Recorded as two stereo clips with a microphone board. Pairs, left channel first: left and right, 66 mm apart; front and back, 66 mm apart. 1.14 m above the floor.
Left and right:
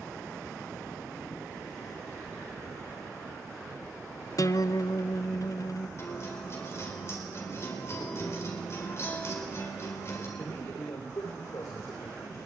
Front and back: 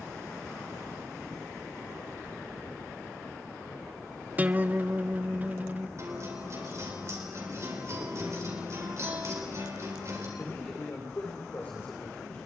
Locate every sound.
4.4 s a guitar: 115° left, 0.5 m
6.0 s a guitar: 135° left, 4.5 m
10.4 s a man speaking: 55° left, 3.5 m